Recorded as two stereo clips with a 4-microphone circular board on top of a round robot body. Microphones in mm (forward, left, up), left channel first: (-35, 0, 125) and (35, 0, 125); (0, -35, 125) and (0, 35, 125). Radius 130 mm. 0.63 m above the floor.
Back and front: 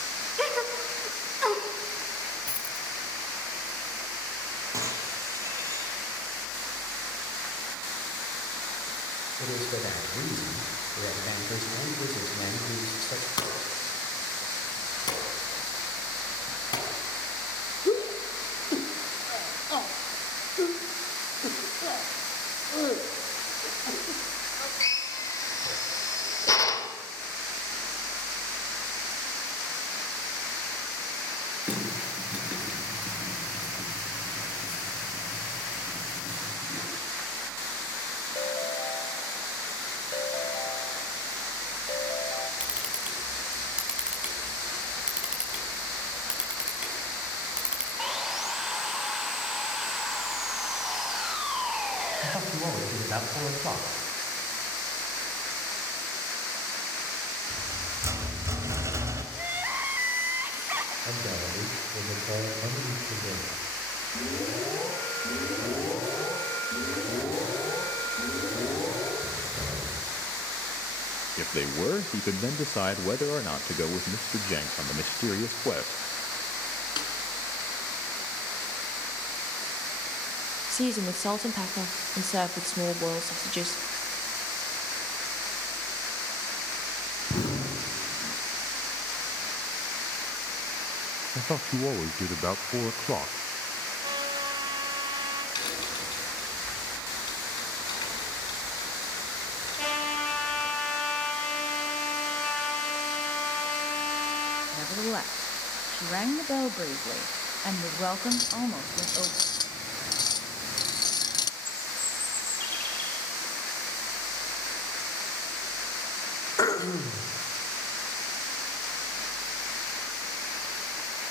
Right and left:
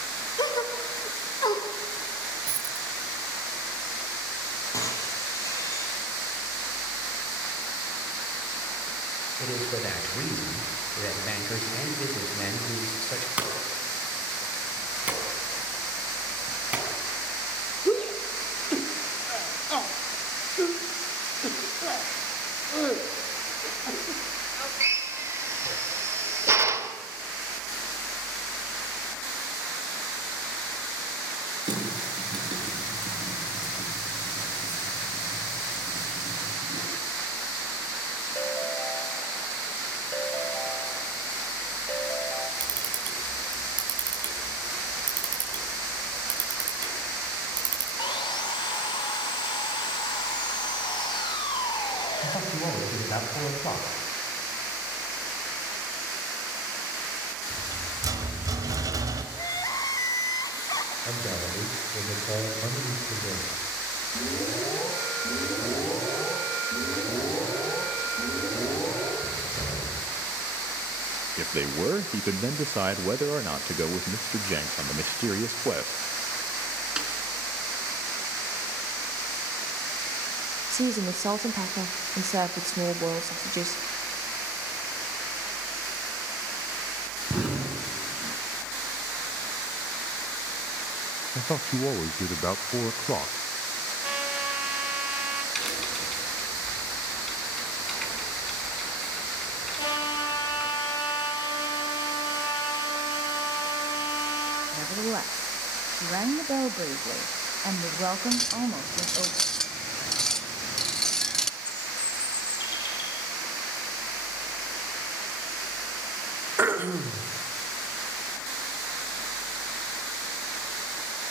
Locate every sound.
0.4 s a gasp: 85° right, 3 m
2.5 s a dropped coin: 110° left, 0.9 m
4.7 s breaking glass: 45° right, 8.5 m
9.4 s a man speaking: 160° right, 3.5 m
13.4 s hammering: 160° left, 6.5 m
17.9 s a shout: 165° right, 2.0 m
24.8 s a drill: 140° left, 2.5 m
31.6 s a running tap: 75° left, 8 m
38.4 s a ringtone: 155° right, 1.5 m
42.6 s a camera shutter: 80° left, 6 m
48.0 s sawing: 85° right, 0.9 m
52.2 s a man speaking: 70° right, 5.5 m
57.5 s a rattle: 50° left, 2.5 m
59.3 s crying: 60° right, 1.8 m
61.0 s a man speaking: 10° right, 4 m
64.2 s an alarm: 145° right, 6 m
69.2 s a cupboard door: 65° right, 2 m
71.4 s a man speaking: 135° left, 0.6 m
77.0 s a snare drum: 170° left, 4 m
80.7 s a woman speaking: 85° left, 0.9 m
87.3 s an explosion: 170° left, 4 m
91.3 s a man speaking: 100° right, 0.5 m
94.0 s a trumpet: 15° left, 3 m
95.5 s a crack: 175° right, 7.5 m
99.8 s a trumpet: 100° right, 8 m
104.7 s a woman speaking: 110° left, 1.0 m
108.3 s a clink: 170° right, 1.1 m
111.6 s a bird: 115° right, 4.5 m
116.6 s throat clearing: 150° left, 2.0 m